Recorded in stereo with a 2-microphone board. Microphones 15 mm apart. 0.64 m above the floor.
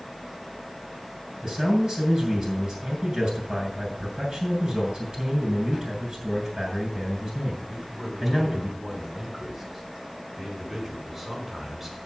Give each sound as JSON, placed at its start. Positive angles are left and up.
{"t": 1.4, "sound": "a man speaking", "side_deg": -45, "distance_m": 7.5}
{"t": 7.7, "sound": "a man speaking", "side_deg": -20, "distance_m": 6.0}